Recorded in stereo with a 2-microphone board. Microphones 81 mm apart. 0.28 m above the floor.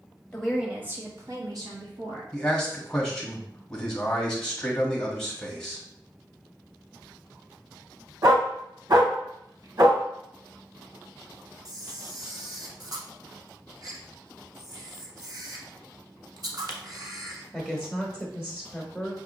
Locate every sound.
0.3 s a woman speaking: 10° left (ahead or behind), 1.1 m; by 2.2 s 65° right (ahead or behind), 2.5 m
2.3 s a man speaking: 5° left (ahead or behind), 1.3 m
8.2 s a dog barking: 55° right (ahead or behind), 1.3 m
11.7 s a camera shutter: 50° right (ahead or behind), 0.8 m
17.5 s a woman speaking: 10° right (ahead or behind), 0.9 m